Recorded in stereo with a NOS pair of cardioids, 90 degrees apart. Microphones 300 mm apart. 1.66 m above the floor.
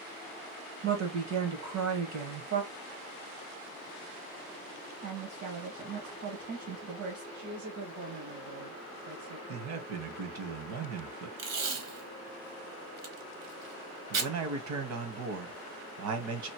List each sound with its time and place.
0.8 s a woman speaking: 70° right, 1.2 m
5.0 s a woman speaking: 70° right, 1.3 m
7.3 s a woman speaking: 70° right, 1.3 m
9.5 s a man speaking: 65° right, 1.3 m
11.4 s tape being pulled: 55° right, 1.0 m
14.1 s a man speaking: 65° right, 1.2 m